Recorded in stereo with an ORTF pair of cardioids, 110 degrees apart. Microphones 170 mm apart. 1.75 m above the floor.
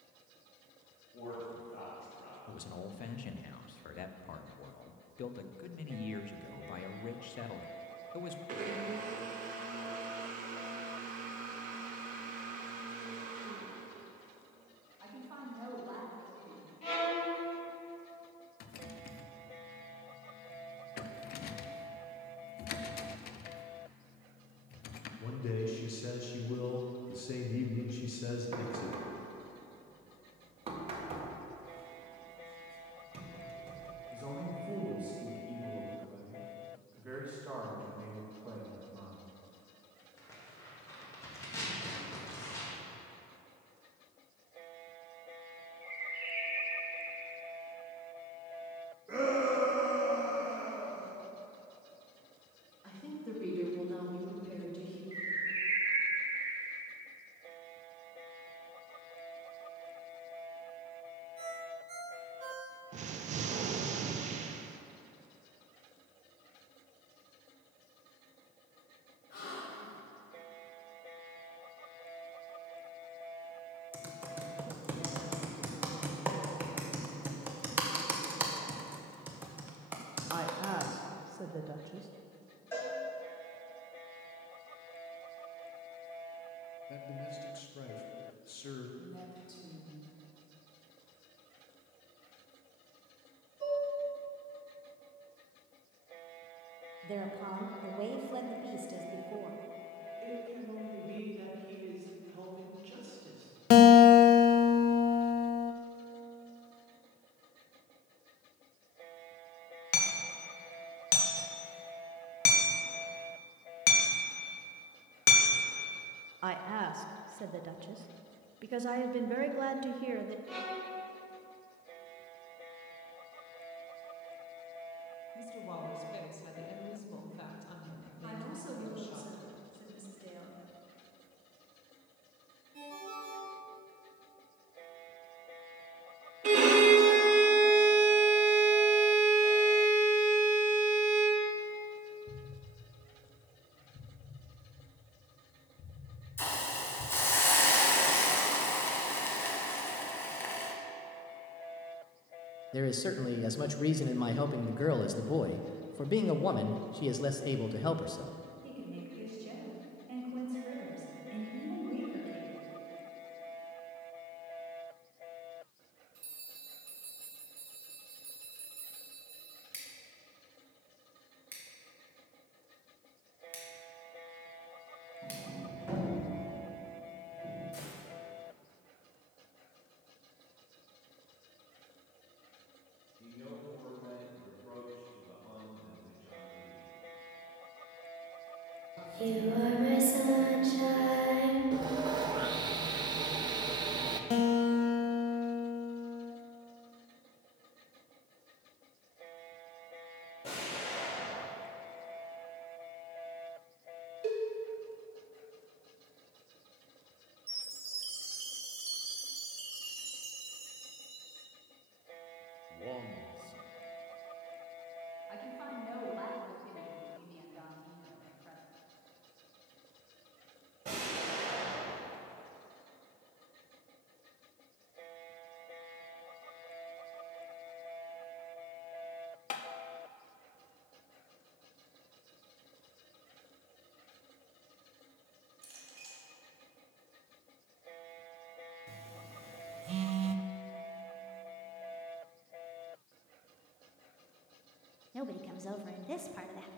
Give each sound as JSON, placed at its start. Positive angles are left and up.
{"t": 1.1, "sound": "a man speaking", "azimuth_deg": 65, "distance_m": 3.0}
{"t": 2.5, "sound": "a man speaking", "azimuth_deg": 55, "distance_m": 0.6}
{"t": 8.5, "sound": "a blender", "azimuth_deg": -50, "distance_m": 0.9}
{"t": 15.0, "sound": "a woman speaking", "azimuth_deg": -25, "distance_m": 2.5}
{"t": 16.8, "sound": "a violin", "azimuth_deg": 40, "distance_m": 3.0}
{"t": 18.6, "sound": "a rattle", "azimuth_deg": 65, "distance_m": 0.5}
{"t": 25.2, "sound": "a man speaking", "azimuth_deg": 65, "distance_m": 1.0}
{"t": 28.5, "sound": "knocking", "azimuth_deg": -35, "distance_m": 1.3}
{"t": 34.1, "sound": "a man speaking", "azimuth_deg": -10, "distance_m": 2.5}
{"t": 40.2, "sound": "tearing paper", "azimuth_deg": 20, "distance_m": 2.0}
{"t": 45.8, "sound": "a bird", "azimuth_deg": -10, "distance_m": 1.5}
{"t": 49.1, "sound": "a shout", "azimuth_deg": -15, "distance_m": 2.0}
{"t": 52.8, "sound": "a woman speaking", "azimuth_deg": 5, "distance_m": 3.0}
{"t": 55.1, "sound": "a bird", "azimuth_deg": -20, "distance_m": 1.0}
{"t": 61.4, "sound": "a ringtone", "azimuth_deg": -40, "distance_m": 2.5}
{"t": 62.9, "sound": "an explosion", "azimuth_deg": -45, "distance_m": 0.6}
{"t": 69.3, "sound": "a gasp", "azimuth_deg": 70, "distance_m": 1.6}
{"t": 73.9, "sound": "typing on a keyboard", "azimuth_deg": -10, "distance_m": 0.9}
{"t": 80.3, "sound": "a woman speaking", "azimuth_deg": -20, "distance_m": 0.6}
{"t": 82.7, "sound": "a cowbell", "azimuth_deg": 15, "distance_m": 2.5}
{"t": 86.9, "sound": "a man speaking", "azimuth_deg": 65, "distance_m": 1.1}
{"t": 89.0, "sound": "a woman speaking", "azimuth_deg": 25, "distance_m": 3.0}
{"t": 93.6, "sound": "dishes clattering", "azimuth_deg": -25, "distance_m": 3.0}
{"t": 97.0, "sound": "a woman speaking", "azimuth_deg": -30, "distance_m": 1.1}
{"t": 100.2, "sound": "a woman speaking", "azimuth_deg": -40, "distance_m": 1.8}
{"t": 103.7, "sound": "a guitar", "azimuth_deg": 65, "distance_m": 0.5}
{"t": 109.9, "sound": "hammering", "azimuth_deg": 70, "distance_m": 1.0}
{"t": 116.4, "sound": "a woman speaking", "azimuth_deg": -50, "distance_m": 0.6}
{"t": 120.5, "sound": "a violin", "azimuth_deg": 0, "distance_m": 1.7}
{"t": 125.3, "sound": "a woman speaking", "azimuth_deg": 35, "distance_m": 1.2}
{"t": 128.2, "sound": "a woman speaking", "azimuth_deg": -25, "distance_m": 2.0}
{"t": 132.7, "sound": "a ringtone", "azimuth_deg": -45, "distance_m": 2.5}
{"t": 136.4, "sound": "a violin", "azimuth_deg": -45, "distance_m": 1.2}
{"t": 142.3, "sound": "an explosion", "azimuth_deg": 55, "distance_m": 0.6}
{"t": 146.4, "sound": "a hiss", "azimuth_deg": 15, "distance_m": 1.0}
{"t": 152.7, "sound": "a man speaking", "azimuth_deg": 25, "distance_m": 0.6}
{"t": 158.6, "sound": "a woman speaking", "azimuth_deg": -40, "distance_m": 2.5}
{"t": 166.2, "sound": "a bell", "azimuth_deg": -55, "distance_m": 1.7}
{"t": 169.7, "sound": "scissors", "azimuth_deg": 10, "distance_m": 2.0}
{"t": 175.2, "sound": "a sliding door", "azimuth_deg": -15, "distance_m": 2.0}
{"t": 177.7, "sound": "a gunshot", "azimuth_deg": 70, "distance_m": 1.9}
{"t": 183.2, "sound": "a man speaking", "azimuth_deg": 10, "distance_m": 1.9}
{"t": 189.0, "sound": "singing", "azimuth_deg": -65, "distance_m": 1.5}
{"t": 191.7, "sound": "sawing", "azimuth_deg": -25, "distance_m": 0.5}
{"t": 194.3, "sound": "a guitar", "azimuth_deg": 40, "distance_m": 0.7}
{"t": 200.4, "sound": "an explosion", "azimuth_deg": 35, "distance_m": 3.0}
{"t": 204.2, "sound": "a cowbell", "azimuth_deg": -40, "distance_m": 2.0}
{"t": 207.5, "sound": "a chime", "azimuth_deg": -35, "distance_m": 1.7}
{"t": 212.7, "sound": "a man speaking", "azimuth_deg": -25, "distance_m": 0.6}
{"t": 215.3, "sound": "a woman speaking", "azimuth_deg": 10, "distance_m": 2.5}
{"t": 220.8, "sound": "an explosion", "azimuth_deg": -45, "distance_m": 2.5}
{"t": 229.5, "sound": "tapping", "azimuth_deg": 55, "distance_m": 0.6}
{"t": 235.6, "sound": "a clink", "azimuth_deg": -35, "distance_m": 2.5}
{"t": 238.9, "sound": "a phone buzzing", "azimuth_deg": -40, "distance_m": 0.5}
{"t": 245.1, "sound": "a woman speaking", "azimuth_deg": 5, "distance_m": 0.8}